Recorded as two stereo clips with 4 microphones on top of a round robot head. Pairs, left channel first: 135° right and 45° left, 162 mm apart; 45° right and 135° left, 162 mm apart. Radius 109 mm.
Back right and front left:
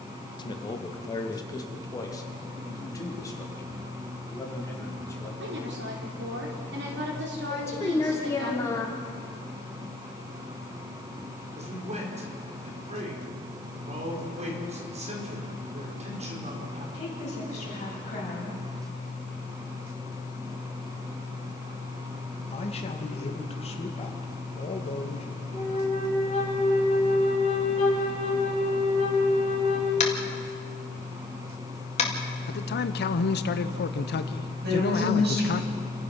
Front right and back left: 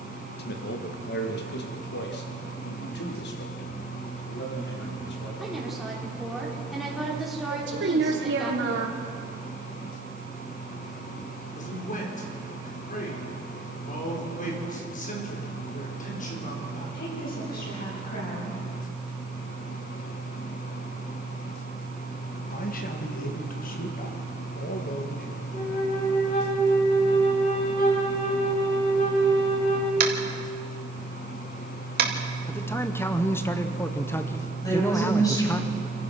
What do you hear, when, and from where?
0.4 s a man speaking: 70° right, 1.7 m; by 5.3 s 60° right, 5 m
5.4 s a woman speaking: 45° left, 4.5 m
7.5 s a woman speaking: 150° left, 3 m
11.6 s a man speaking: 5° right, 5 m
16.9 s a woman speaking: 85° right, 8 m
22.5 s a man speaking: 80° right, 2.5 m
25.5 s a flute: 85° right, 9 m
30.0 s tapping: 170° left, 2 m
32.5 s a man speaking: 120° right, 1.1 m
34.6 s a woman speaking: 25° left, 8 m